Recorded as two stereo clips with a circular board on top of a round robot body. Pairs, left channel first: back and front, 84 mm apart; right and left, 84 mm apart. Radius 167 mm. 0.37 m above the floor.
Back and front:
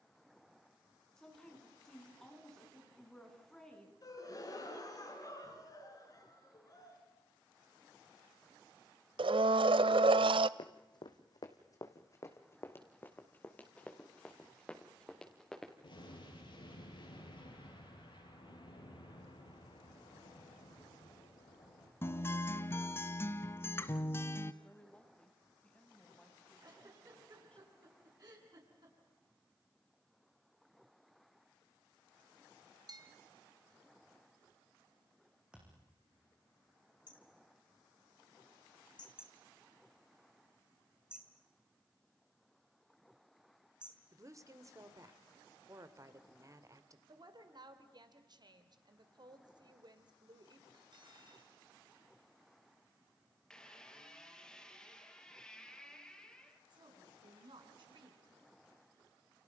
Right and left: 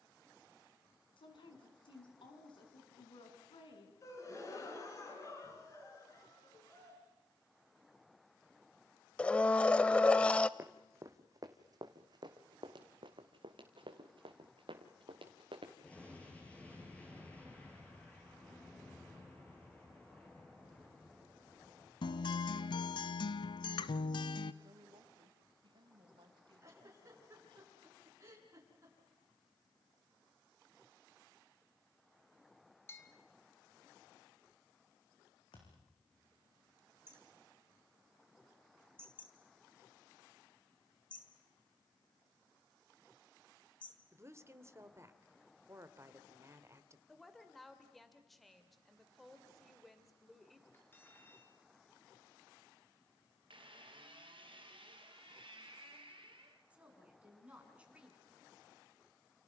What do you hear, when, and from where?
1.2 s a woman speaking: 95° right, 6 m
4.0 s a gasp: 135° right, 7.5 m
9.2 s a blender: 15° right, 0.5 m
10.6 s running footsteps: 155° left, 1.8 m; by 15.7 s 90° left, 3.5 m
15.8 s an explosion: 165° right, 8.5 m
22.0 s a guitar: 115° right, 0.7 m
24.6 s a woman speaking: 105° left, 3.5 m
26.6 s a giggle: 40° left, 6.5 m
32.9 s a bell: 30° right, 3 m
35.5 s a thud: 80° right, 6 m
37.1 s hammering: 155° left, 6 m
39.2 s hammering: 80° right, 3 m
44.1 s a woman speaking: 40° left, 2.5 m
47.1 s a woman speaking: straight ahead, 2.5 m
50.7 s cutlery clinking: 25° right, 5 m
53.5 s a squeak: 100° left, 4 m
56.7 s a woman speaking: 15° left, 6.5 m